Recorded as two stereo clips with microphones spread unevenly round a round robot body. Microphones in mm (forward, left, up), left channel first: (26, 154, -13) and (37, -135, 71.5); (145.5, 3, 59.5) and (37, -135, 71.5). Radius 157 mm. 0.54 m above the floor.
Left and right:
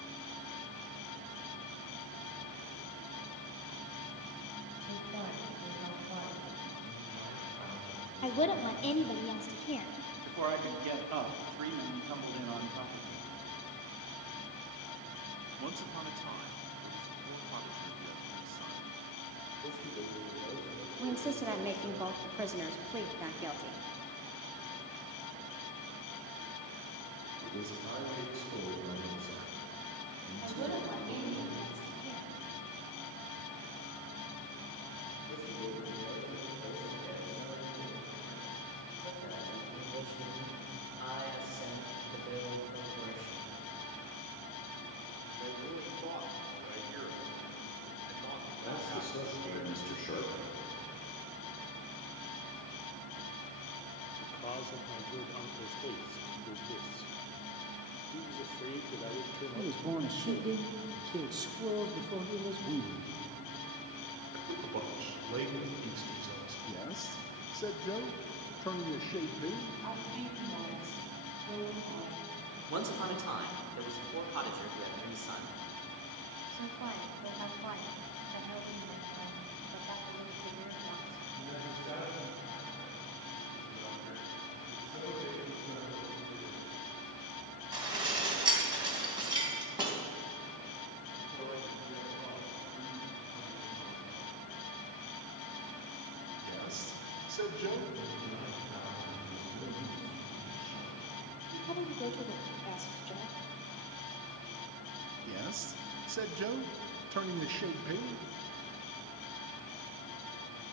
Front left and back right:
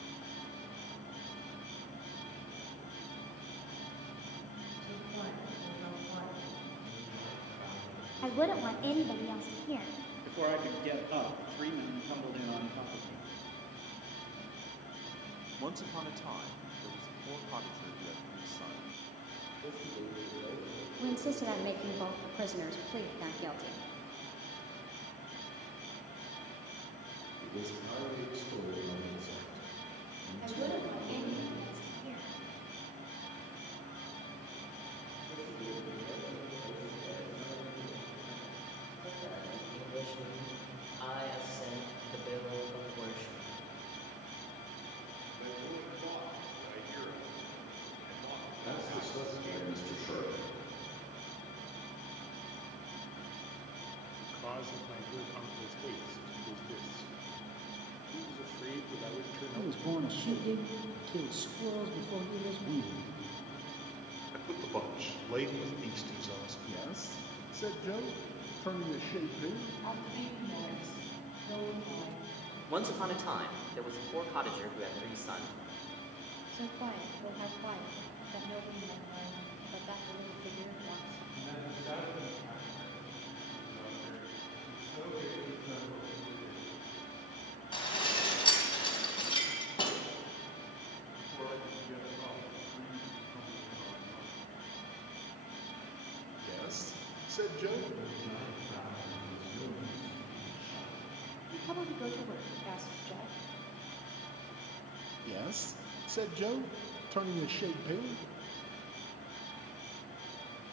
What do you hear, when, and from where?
4.8 s a woman speaking: 155° right, 3 m
6.8 s a man speaking: 90° right, 5.5 m
8.2 s a woman speaking: 120° left, 0.8 m
10.2 s a man speaking: 110° right, 1.5 m
15.6 s a man speaking: 85° right, 0.9 m
19.6 s a man speaking: 160° left, 2.5 m
21.0 s a woman speaking: 170° left, 0.9 m
27.4 s a man speaking: 145° right, 3.5 m
30.4 s a woman speaking: 90° right, 3.5 m
35.3 s a man speaking: 145° left, 3.5 m
39.7 s a man speaking: 30° right, 2.5 m
45.4 s a man speaking: 145° right, 2 m
48.6 s a man speaking: 110° left, 1.6 m
54.2 s a man speaking: 135° left, 0.9 m
59.5 s a man speaking: straight behind, 0.9 m
64.3 s a man speaking: 40° right, 2.5 m
66.7 s a man speaking: 100° left, 0.7 m
69.8 s a woman speaking: 15° right, 5 m
72.7 s a man speaking: 45° right, 2.5 m
76.5 s a woman speaking: 90° right, 1.5 m
81.3 s a man speaking: 40° right, 4.5 m
87.7 s dishes clattering: 10° right, 3 m
91.2 s a man speaking: 50° right, 6.5 m
96.4 s a man speaking: 105° right, 1.8 m
97.9 s a man speaking: 50° right, 6.5 m
101.7 s a woman speaking: 130° left, 1.1 m
105.2 s a man speaking: 115° right, 0.7 m